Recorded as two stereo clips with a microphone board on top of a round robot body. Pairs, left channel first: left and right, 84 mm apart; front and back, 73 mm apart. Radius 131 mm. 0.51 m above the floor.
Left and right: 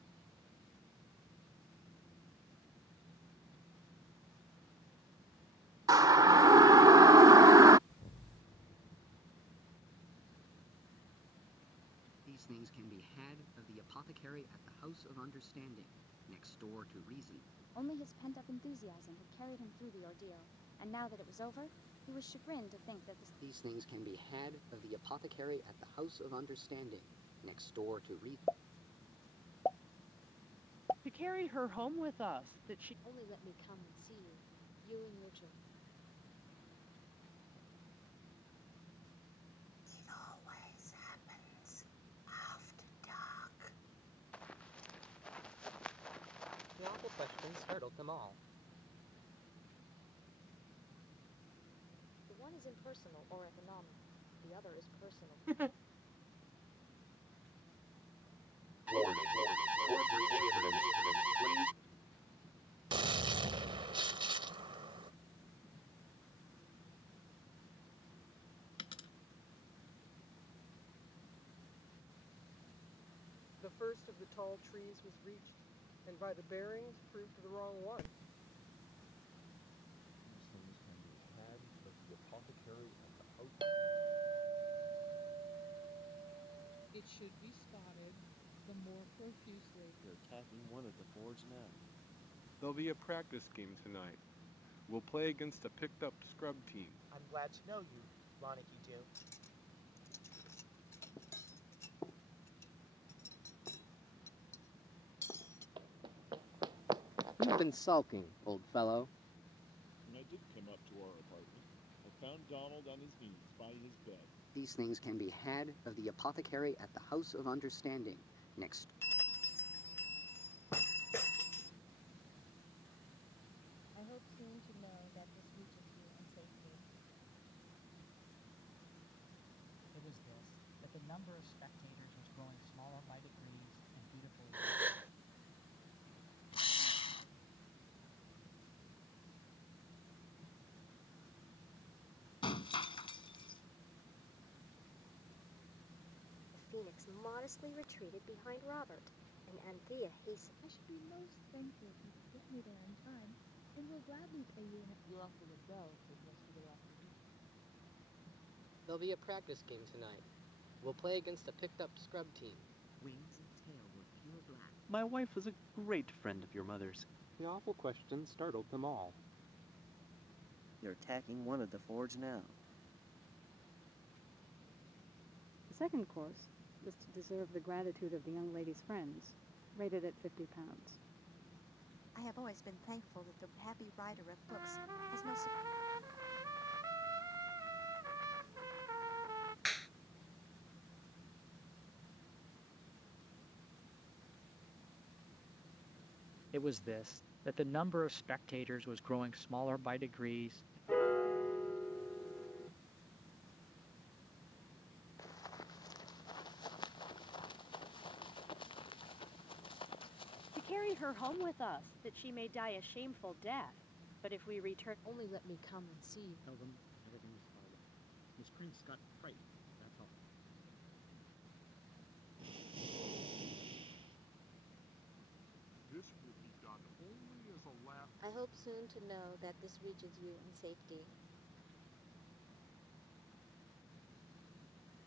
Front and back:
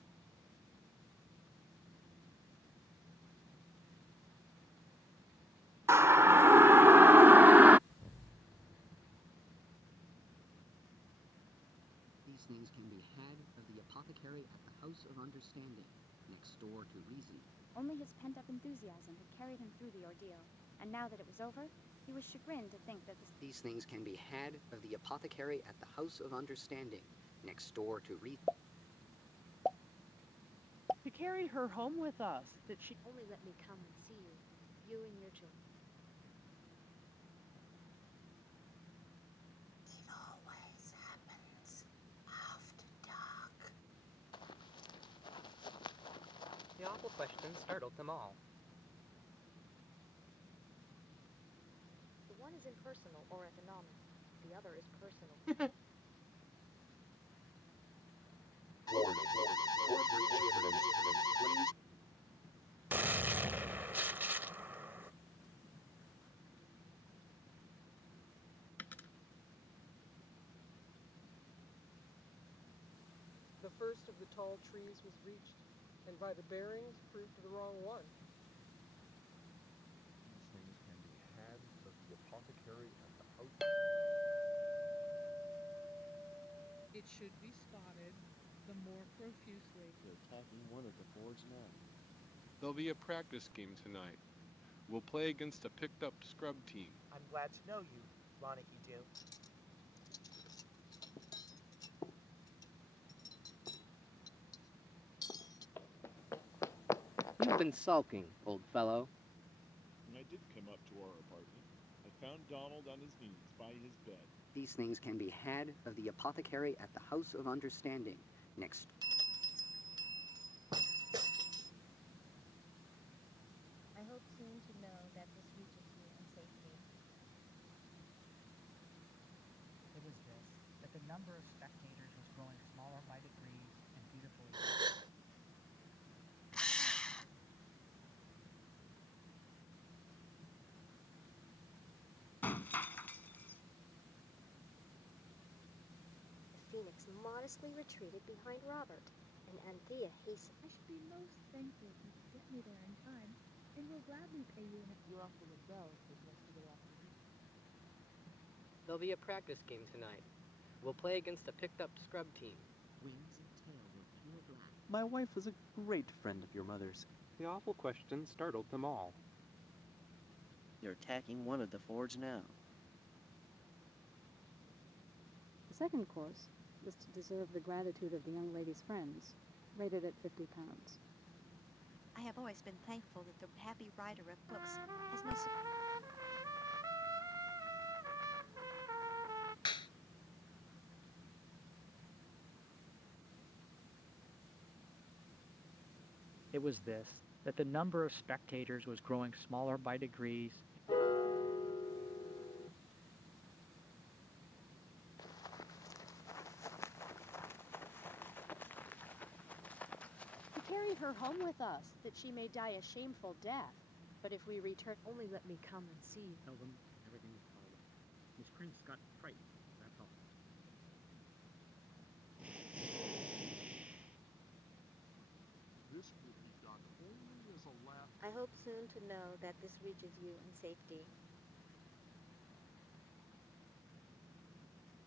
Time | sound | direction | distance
5.9 | a siren | 130° right | ?
7.9 | an explosion | 85° left | ?
12.3 | a man speaking | straight behind | ?
17.8 | a woman speaking | 55° left | ?
23.4 | a man speaking | 90° right | ?
28.5 | a pop | 75° left | ?
31.1 | a woman speaking | 145° right | ?
33.0 | a woman speaking | 110° left | ?
39.9 | whispering | 35° left | ?
44.3 | running footsteps | 15° left | ?
46.8 | a man speaking | 110° right | ?
52.3 | a woman speaking | 110° left | ?
55.5 | a giggle | 120° right | ?
58.9 | an alarm | 20° right | ?
62.9 | a gunshot | 115° right | ?
68.8 | a dropped coin | 70° left | ?
73.6 | a woman speaking | 35° left | ?
80.2 | a man speaking | 90° left | ?
83.6 | a clink | 95° right | ?
86.9 | a woman speaking | 80° left | ?
90.0 | a man speaking | 5° left | ?
92.6 | a man speaking | 80° left | ?
97.1 | a man speaking | 130° right | ?
99.2 | cutlery clinking | 30° left | ?
105.8 | running footsteps | 60° right | ?
107.4 | a man speaking | 110° left | ?
110.1 | a man speaking | 90° left | ?
114.5 | a man speaking | 50° left | ?
119.0 | a bell | 150° left | ?
123.9 | a woman speaking | 85° left | ?
129.9 | a man speaking | 120° left | ?
134.5 | a gasp | 160° right | ?
136.5 | a drill | 80° left | ?
142.4 | breaking glass | 70° left | ?
146.5 | a woman speaking | 40° left | ?
150.6 | a woman speaking | 125° left | ?
155.1 | a woman speaking | 125° left | ?
158.9 | a man speaking | 65° right | ?
163.0 | a man speaking | 150° left | ?
164.9 | a man speaking | 15° left | ?
167.4 | a man speaking | 105° right | ?
170.8 | a man speaking | 80° right | ?
175.7 | a woman speaking | 150° right | ?
182.2 | a woman speaking | 80° left | ?
184.5 | a trumpet | 140° right | ?
189.7 | a clap | straight ahead | ?
196.5 | a man speaking | 160° right | ?
200.9 | a piano | 15° left | ?
205.2 | running footsteps | 40° left | ?
210.6 | a woman speaking | 25° left | ?
215.1 | a woman speaking | 120° left | ?
216.5 | a man speaking | 115° left | ?
222.4 | an explosion | 105° right | ?
225.9 | a man speaking | 25° left | ?
228.2 | a woman speaking | 125° right | ?